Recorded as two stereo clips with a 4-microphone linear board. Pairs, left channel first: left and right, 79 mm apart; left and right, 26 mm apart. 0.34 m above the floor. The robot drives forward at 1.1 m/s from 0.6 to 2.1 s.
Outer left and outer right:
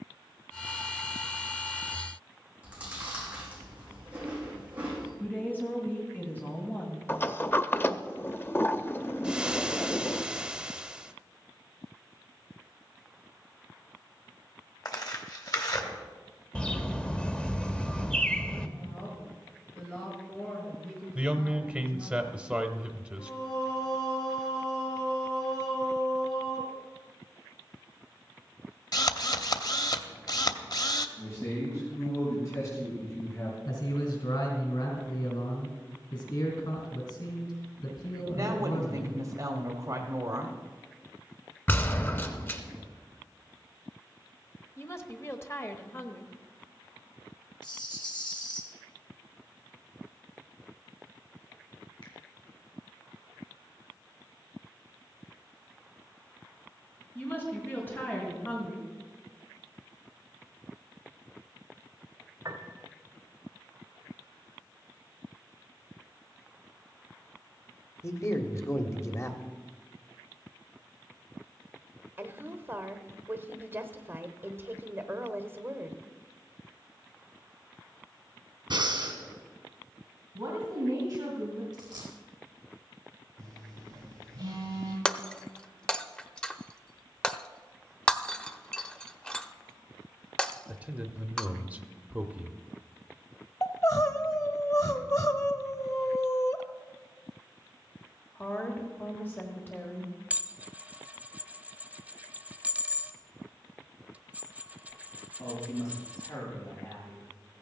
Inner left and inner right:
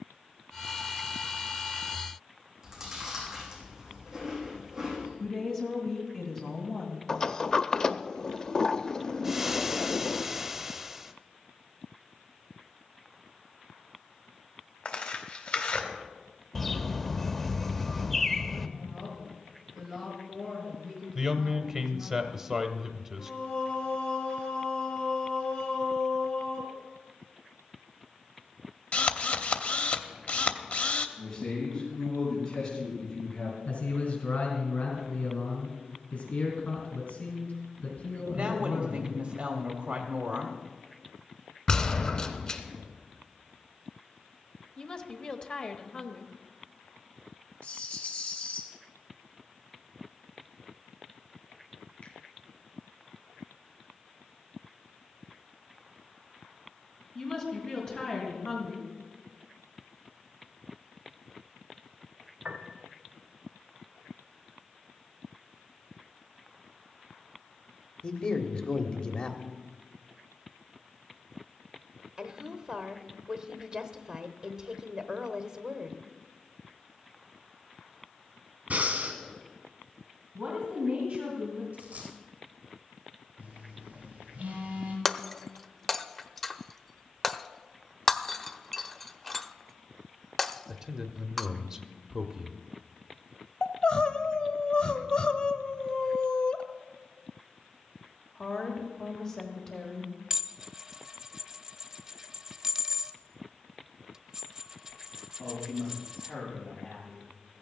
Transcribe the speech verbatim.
Two days or a week, it is all one. The young man Cain sat beside the hypnotist. Mercedes, who will detest you if you have... As he was driving rapidly along, his ear caught what seemed the peal of... Now what do you think of Miss Eleanor? Cried Nora. You must be real tired and hungry. You must be real tired and hungry. He feared he was going to give out. And how far would he be justified in taking the Earl at his word? What is the nature of the... Attendant unknowns, poking. Hard on the secretary. Oh, she must be terribly unhappy.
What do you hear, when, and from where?
2.6 s chewing: 15° right (ahead or behind), 5.5 m
5.2 s a woman speaking: 20° left (ahead or behind), 2.5 m
7.1 s a sliding door: 25° left (ahead or behind), 0.5 m
9.2 s frying: 10° right (ahead or behind), 0.8 m
14.8 s tearing paper: 50° left (ahead or behind), 1.8 m
16.6 s a bird: 15° left (ahead or behind), 0.8 m
18.8 s a woman speaking: 10° left (ahead or behind), 4.5 m
21.1 s a man speaking: 15° right (ahead or behind), 0.9 m
23.2 s singing: 55° left (ahead or behind), 3.5 m
28.9 s a drill: 55° left (ahead or behind), 0.8 m
31.2 s a man speaking: 35° left (ahead or behind), 4.5 m
33.6 s a man speaking: 65° left (ahead or behind), 3.5 m
38.3 s a woman speaking: 45° right (ahead or behind), 1.3 m
41.7 s a gunshot: 30° left (ahead or behind), 1.3 m
44.8 s a woman speaking: 35° left (ahead or behind), 1.1 m
47.6 s a rattle: 65° left (ahead or behind), 2.5 m
52.0 s a finger snap: 70° left (ahead or behind), 3 m
57.1 s a woman speaking: 25° left (ahead or behind), 4.5 m
62.5 s a piano: 45° right (ahead or behind), 1.6 m
68.0 s a man speaking: 35° left (ahead or behind), 1.3 m
72.2 s a woman speaking: 30° right (ahead or behind), 1.0 m
78.7 s breathing: 70° right (ahead or behind), 2.5 m
80.3 s a woman speaking: 55° right (ahead or behind), 2.5 m
81.7 s a dropped coin: 60° right (ahead or behind), 4 m
83.4 s a phone buzzing: 70° right (ahead or behind), 7 m
85.0 s breaking glass: 10° left (ahead or behind), 0.6 m
90.7 s a man speaking: 20° right (ahead or behind), 0.9 m
93.6 s crying: 40° left (ahead or behind), 1.0 m
98.3 s a woman speaking: 25° left (ahead or behind), 1.6 m
100.3 s dishes clattering: 20° right (ahead or behind), 0.7 m
105.4 s a man speaking: 35° left (ahead or behind), 7.5 m